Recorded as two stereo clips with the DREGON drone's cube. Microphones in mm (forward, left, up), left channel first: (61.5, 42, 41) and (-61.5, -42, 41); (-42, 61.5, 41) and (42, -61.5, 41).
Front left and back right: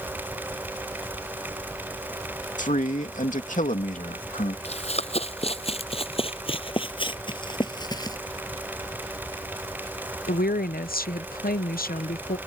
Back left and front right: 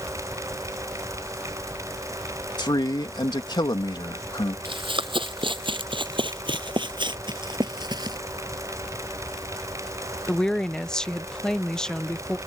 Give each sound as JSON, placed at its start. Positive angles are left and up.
{"t": 2.6, "sound": "a man speaking", "azimuth_deg": 65}
{"t": 4.7, "sound": "running footsteps", "azimuth_deg": -5}
{"t": 10.3, "sound": "a woman speaking", "azimuth_deg": 40}